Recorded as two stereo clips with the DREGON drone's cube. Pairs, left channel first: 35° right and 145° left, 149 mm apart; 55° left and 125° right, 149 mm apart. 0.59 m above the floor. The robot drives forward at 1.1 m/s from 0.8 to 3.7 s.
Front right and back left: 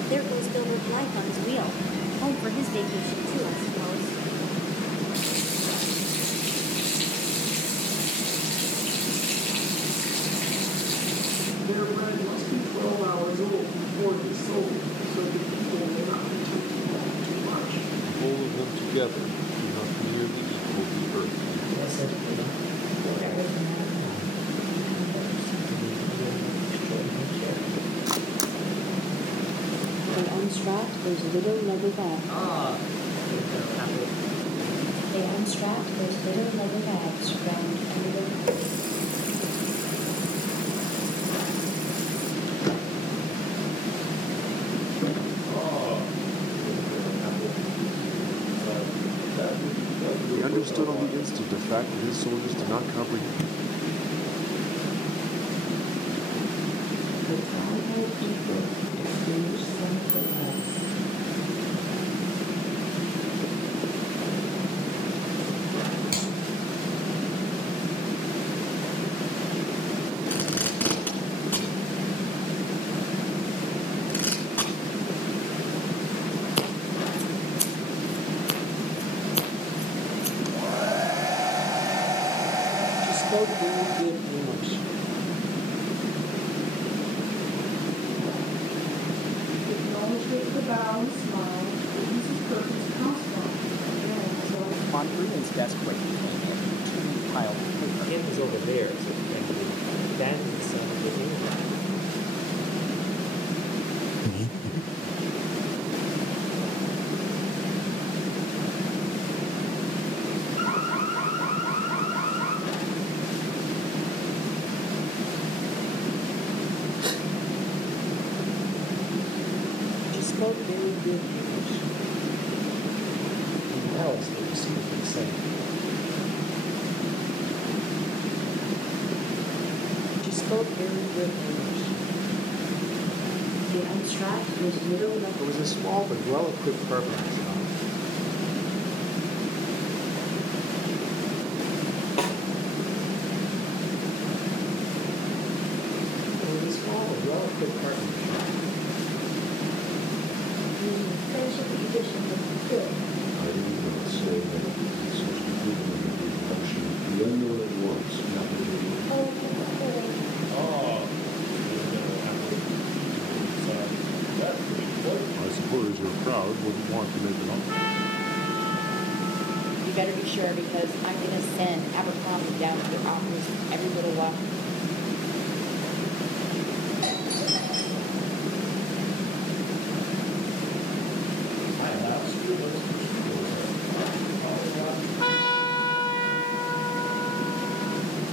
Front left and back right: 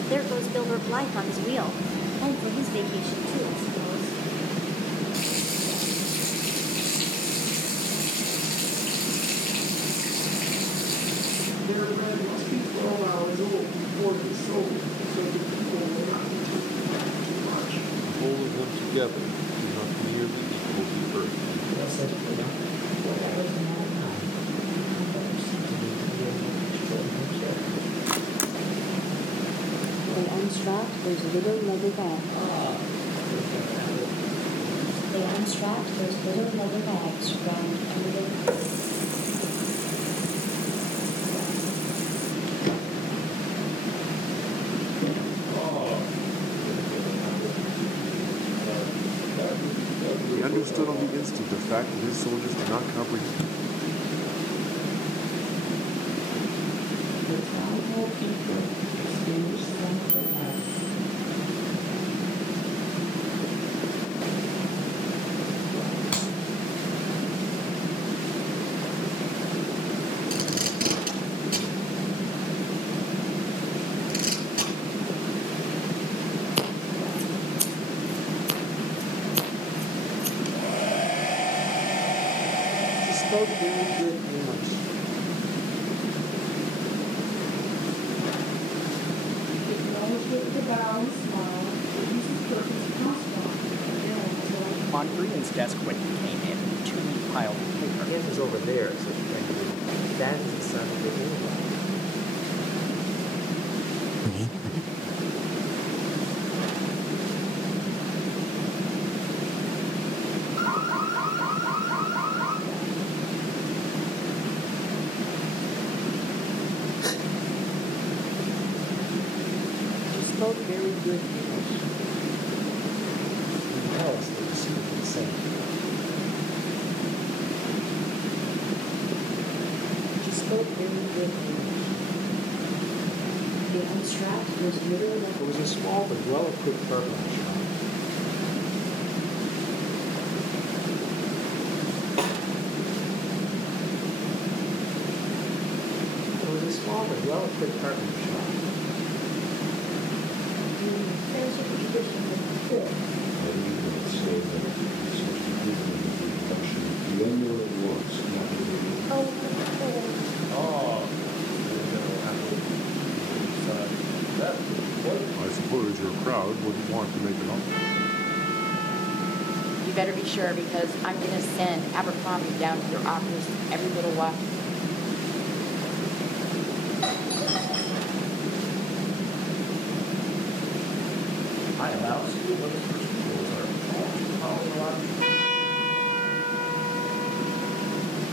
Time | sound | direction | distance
0.1 | a woman speaking | 25° right | 1.9 m
5.1 | a running tap | 45° left | 6.5 m
11.6 | a woman speaking | 165° right | 6 m
18.0 | a man speaking | 75° right | 1.0 m
21.7 | a man speaking | straight behind | 7 m
28.1 | a camera shutter | 175° left | 1.4 m
30.1 | a woman speaking | 105° left | 1.1 m
32.3 | a man speaking | 50° left | 5 m
35.1 | a woman speaking | 10° left | 3.5 m
38.5 | a running tap | 160° left | 0.9 m
42.5 | a drawer | 35° left | 4 m
45.5 | a man speaking | 70° left | 8 m
50.3 | a man speaking | straight behind | 1.0 m
53.4 | a thud | 5° left | 0.8 m
57.3 | a woman speaking | 15° left | 6.5 m
60.1 | a chime | 80° left | 4.5 m
66.1 | a clap | 135° left | 4.5 m
70.3 | tape being pulled | 110° right | 3 m
76.6 | scissors | 80° right | 2.5 m
80.5 | a hair dryer | 80° left | 2.5 m
83.0 | a woman speaking | 175° left | 1.6 m
89.7 | a woman speaking | 85° left | 9 m
94.9 | a man speaking | 35° right | 0.7 m
98.0 | a man speaking | 10° right | 1.9 m
104.2 | breathing | 35° right | 0.6 m
110.6 | an alarm | 65° right | 2.5 m
117.0 | a gasp | 105° left | 1.6 m
120.1 | a woman speaking | 20° right | 1.2 m
123.7 | a man speaking | 160° right | 2.5 m
130.2 | a woman speaking | 120° right | 2.5 m
133.7 | a woman speaking | 65° left | 7 m
135.4 | a man speaking | 90° left | 1.4 m
142.2 | a snare drum | 80° right | 4 m
146.5 | a man speaking | 40° right | 2 m
150.7 | a woman speaking | 60° left | 9 m
153.4 | a man speaking | 85° left | 7.5 m
159.1 | a woman speaking | 65° right | 3.5 m
160.5 | a man speaking | 175° left | 3.5 m
165.4 | a man speaking | 175° left | 0.8 m
167.7 | a trumpet | 70° left | 9 m
169.8 | a woman speaking | 150° left | 1.5 m
177.0 | a doorbell | 135° left | 3.5 m
181.8 | a man speaking | 20° right | 4 m
185.2 | a trumpet | 90° right | 2.5 m